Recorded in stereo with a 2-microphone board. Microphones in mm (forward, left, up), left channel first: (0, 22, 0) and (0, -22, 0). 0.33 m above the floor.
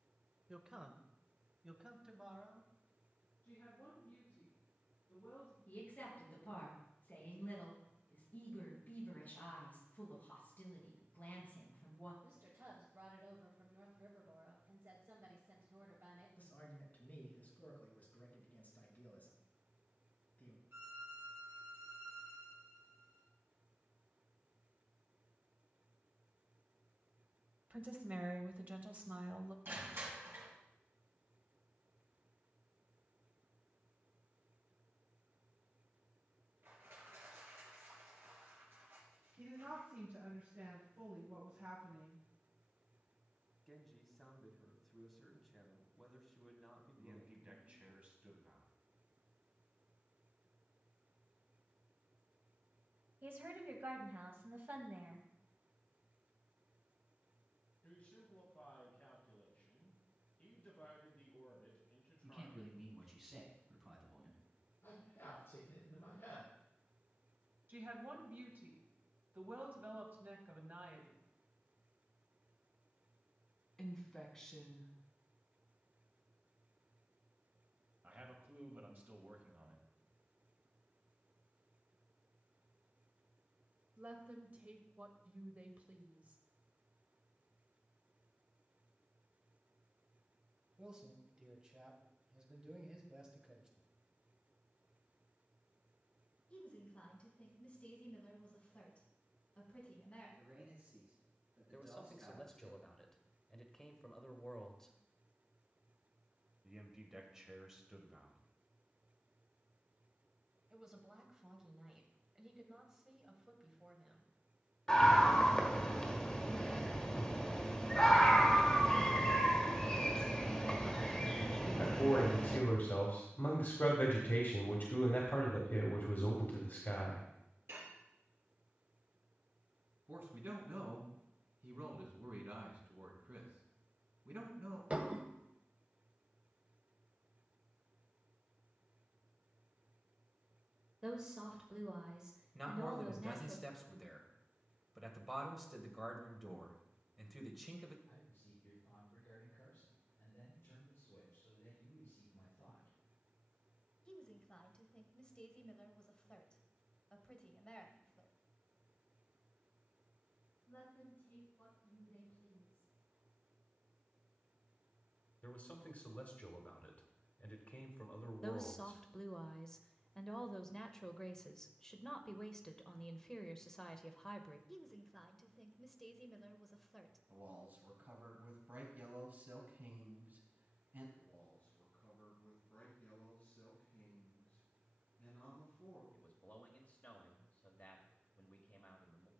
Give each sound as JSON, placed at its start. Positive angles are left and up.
{"t": 0.5, "sound": "a man speaking", "side_deg": -20, "distance_m": 0.9}
{"t": 3.4, "sound": "a woman speaking", "side_deg": 55, "distance_m": 3.0}
{"t": 5.7, "sound": "a woman speaking", "side_deg": 40, "distance_m": 4.5}
{"t": 12.2, "sound": "a woman speaking", "side_deg": -60, "distance_m": 4.5}
{"t": 16.4, "sound": "a man speaking", "side_deg": 40, "distance_m": 3.5}
{"t": 20.7, "sound": "a violin", "side_deg": -50, "distance_m": 1.4}
{"t": 27.7, "sound": "a woman speaking", "side_deg": -40, "distance_m": 1.3}
{"t": 29.6, "sound": "crushing", "side_deg": -60, "distance_m": 3.5}
{"t": 36.6, "sound": "crushing", "side_deg": -65, "distance_m": 3.0}
{"t": 39.4, "sound": "a woman speaking", "side_deg": -45, "distance_m": 4.0}
{"t": 43.7, "sound": "a man speaking", "side_deg": 0, "distance_m": 1.8}
{"t": 47.0, "sound": "a man speaking", "side_deg": -35, "distance_m": 1.8}
{"t": 53.2, "sound": "a woman speaking", "side_deg": -55, "distance_m": 1.5}
{"t": 57.8, "sound": "a man speaking", "side_deg": 35, "distance_m": 2.0}
{"t": 62.2, "sound": "a man speaking", "side_deg": -10, "distance_m": 3.5}
{"t": 64.8, "sound": "a man speaking", "side_deg": 65, "distance_m": 4.5}
{"t": 67.7, "sound": "a woman speaking", "side_deg": -50, "distance_m": 2.0}
{"t": 73.8, "sound": "a woman speaking", "side_deg": 10, "distance_m": 3.0}
{"t": 78.0, "sound": "a man speaking", "side_deg": -45, "distance_m": 2.0}
{"t": 84.0, "sound": "a woman speaking", "side_deg": -35, "distance_m": 1.3}
{"t": 90.8, "sound": "a man speaking", "side_deg": -20, "distance_m": 2.0}
{"t": 96.5, "sound": "a woman speaking", "side_deg": 30, "distance_m": 3.5}
{"t": 100.4, "sound": "a man speaking", "side_deg": -40, "distance_m": 5.5}
{"t": 101.7, "sound": "a man speaking", "side_deg": 10, "distance_m": 1.2}
{"t": 106.6, "sound": "a man speaking", "side_deg": -10, "distance_m": 1.3}
{"t": 110.7, "sound": "a woman speaking", "side_deg": -15, "distance_m": 1.9}
{"t": 114.9, "sound": "a scream", "side_deg": 15, "distance_m": 1.4}
{"t": 121.6, "sound": "a man speaking", "side_deg": 50, "distance_m": 1.5}
{"t": 127.7, "sound": "dishes clattering", "side_deg": -75, "distance_m": 3.5}
{"t": 130.1, "sound": "a man speaking", "side_deg": -55, "distance_m": 3.0}
{"t": 134.9, "sound": "dishes clattering", "side_deg": -30, "distance_m": 0.9}
{"t": 141.0, "sound": "a woman speaking", "side_deg": -20, "distance_m": 1.4}
{"t": 142.6, "sound": "a man speaking", "side_deg": -5, "distance_m": 1.5}
{"t": 148.1, "sound": "a man speaking", "side_deg": 65, "distance_m": 5.5}
{"t": 154.1, "sound": "a woman speaking", "side_deg": 20, "distance_m": 1.2}
{"t": 160.7, "sound": "a woman speaking", "side_deg": 50, "distance_m": 3.5}
{"t": 165.4, "sound": "a man speaking", "side_deg": 35, "distance_m": 1.5}
{"t": 168.4, "sound": "a woman speaking", "side_deg": 10, "distance_m": 0.8}
{"t": 174.7, "sound": "a woman speaking", "side_deg": 0, "distance_m": 0.9}
{"t": 177.3, "sound": "a man speaking", "side_deg": -55, "distance_m": 3.0}
{"t": 181.2, "sound": "a man speaking", "side_deg": 30, "distance_m": 3.0}
{"t": 186.1, "sound": "a man speaking", "side_deg": 40, "distance_m": 1.2}